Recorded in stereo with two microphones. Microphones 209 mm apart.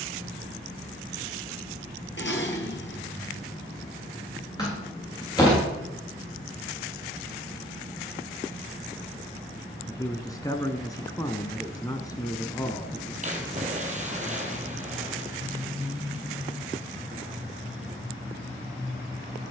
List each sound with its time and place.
2.2 s dishes clattering: 55° left (ahead or behind), 2 m
4.6 s a door slam: 15° left (ahead or behind), 7 m
9.9 s a man speaking: 15° left (ahead or behind), 1.1 m
13.2 s a splash: 35° right (ahead or behind), 2.5 m